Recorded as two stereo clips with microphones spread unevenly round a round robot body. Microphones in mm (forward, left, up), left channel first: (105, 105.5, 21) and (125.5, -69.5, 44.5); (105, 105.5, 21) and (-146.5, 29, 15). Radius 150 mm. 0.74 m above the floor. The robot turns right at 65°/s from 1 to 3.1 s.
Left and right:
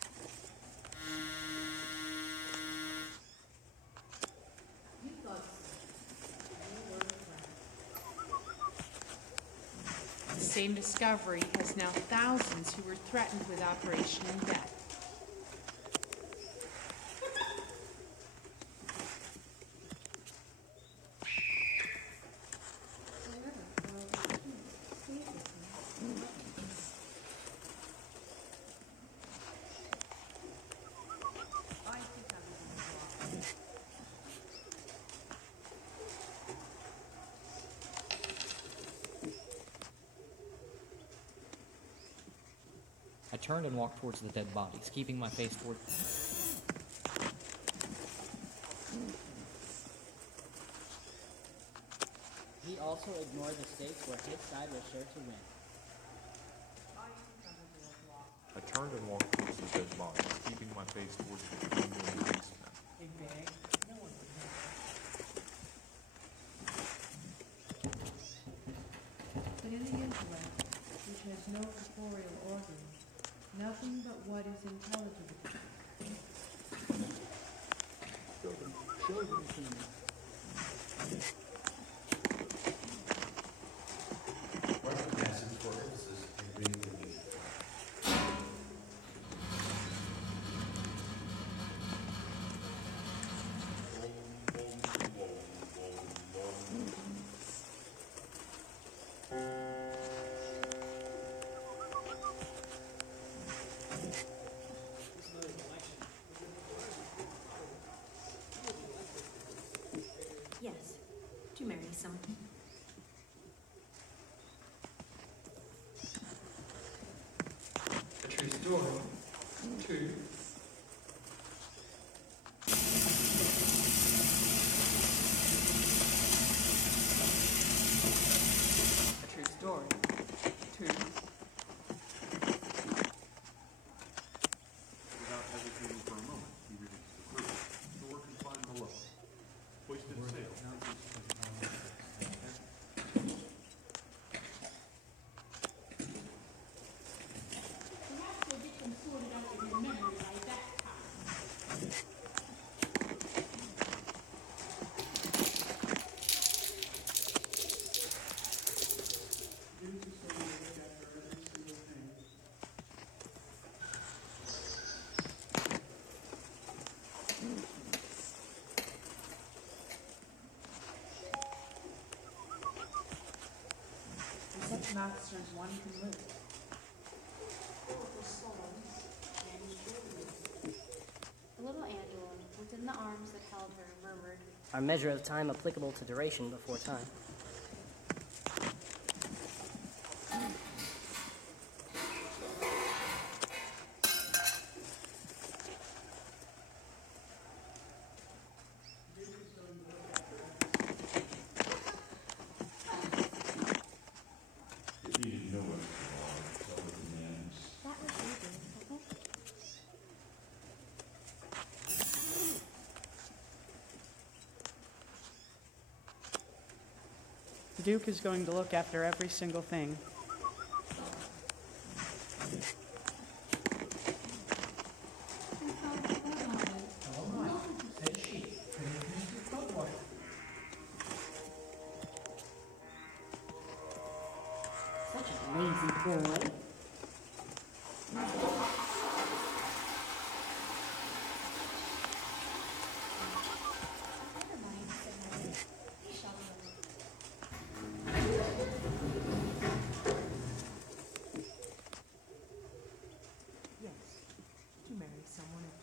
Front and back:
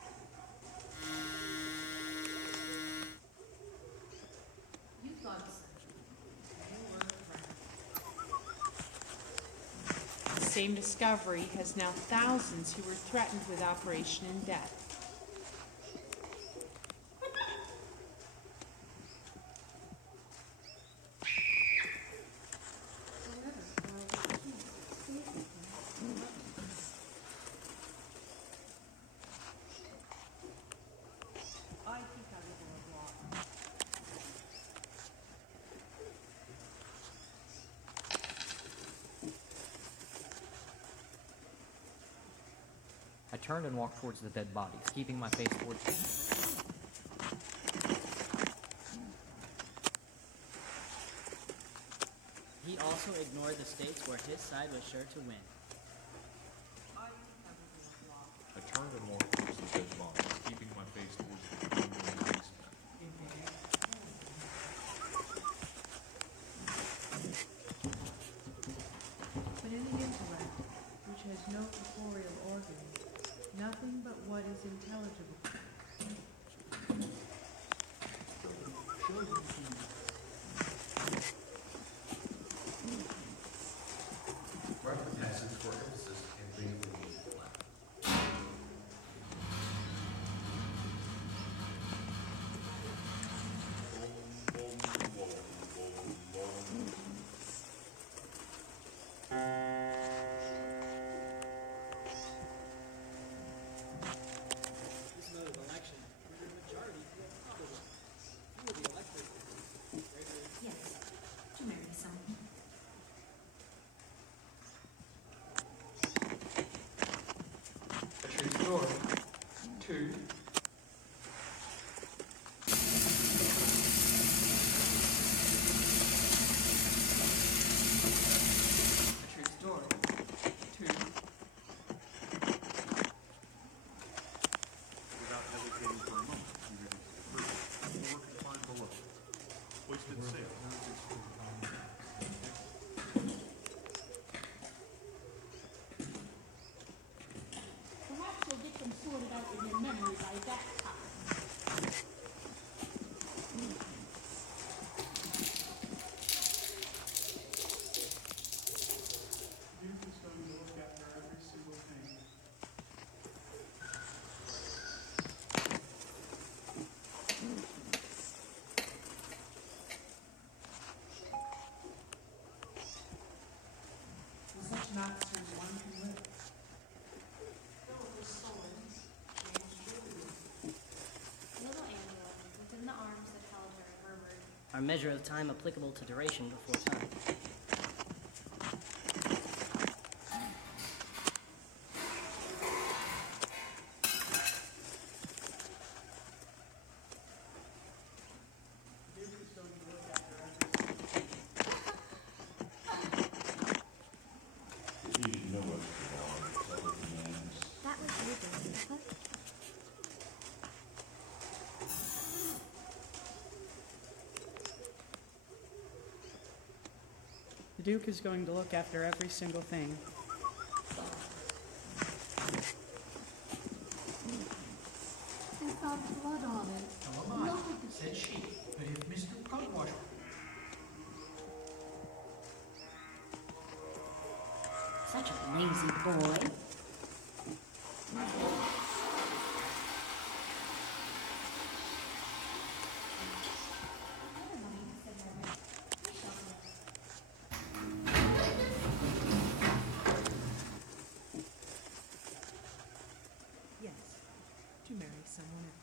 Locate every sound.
5.0 s a woman speaking: 150° right, 2.5 m
7.5 s a squeak: 135° right, 0.9 m
10.4 s a woman speaking: 80° left, 0.9 m
17.2 s a giggle: 55° left, 4 m
21.2 s a scream: 150° right, 2.5 m
23.2 s a woman speaking: 120° right, 1.4 m
26.4 s a splash: 60° right, 4.5 m
31.9 s a woman speaking: 100° right, 1.7 m
38.1 s a dropped coin: 75° right, 0.6 m
43.3 s a man speaking: 60° right, 0.6 m
45.9 s a zipper: 75° left, 0.7 m
52.6 s a man speaking: 150° right, 0.6 m
57.0 s a woman speaking: 175° right, 3.5 m
58.5 s a man speaking: 10° right, 1.0 m
63.0 s a woman speaking: 5° right, 4 m
67.8 s a rattle: 55° right, 1.7 m
69.6 s a woman speaking: 125° right, 1.5 m
75.4 s a thud: 175° left, 5.5 m
78.4 s a man speaking: 20° right, 1.7 m
84.8 s a man speaking: 50° left, 7.5 m
88.0 s a rattle: 35° left, 9.5 m
93.9 s singing: 75° left, 2.5 m
97.0 s a snare drum: 15° left, 7 m
99.3 s a piano: 175° left, 1.6 m
105.1 s a man speaking: 155° left, 2 m
110.6 s a woman speaking: 10° left, 3 m
112.3 s a snare drum: 55° left, 2.5 m
118.2 s a woman speaking: 75° right, 3.5 m
122.7 s frying: 65° left, 1.6 m
129.2 s a woman speaking: 30° left, 1.7 m
135.2 s a man speaking: straight behind, 1.6 m
140.1 s a man speaking: 115° right, 1.9 m
141.6 s a thud: 55° right, 5 m
148.1 s a woman speaking: 125° left, 2 m
155.0 s crumpling: 30° right, 2.0 m
159.7 s a man speaking: 125° right, 2.5 m
163.8 s a bird: 35° right, 5.5 m
165.6 s chopping: 105° left, 0.6 m
171.2 s a ringtone: 175° right, 0.8 m
174.5 s a woman speaking: 15° right, 1.9 m
177.9 s a woman speaking: 40° left, 6.5 m
181.6 s a woman speaking: 10° right, 2.5 m
184.7 s a man speaking: 5° right, 0.7 m
190.3 s dishes clattering: 5° left, 9 m
194.0 s dishes clattering: 10° right, 0.9 m
199.1 s a man speaking: 100° left, 5 m
201.7 s a gasp: 140° right, 1.3 m
205.0 s a man speaking: 80° left, 3.5 m
207.8 s a woman speaking: 160° left, 0.9 m
211.9 s a zipper: 35° right, 1.0 m
217.8 s a man speaking: 10° left, 0.5 m
220.9 s writing: 130° left, 5.5 m
225.6 s a woman speaking: 120° left, 2.5 m
227.1 s a man speaking: 170° right, 4 m
230.1 s singing: 15° right, 7 m
235.1 s a woman speaking: 160° right, 1.4 m
238.2 s a toilet flushing: 20° left, 6.5 m
244.3 s a woman speaking: 50° right, 4.5 m
247.5 s a sliding door: 175° left, 0.9 m
253.8 s a woman speaking: 155° right, 0.8 m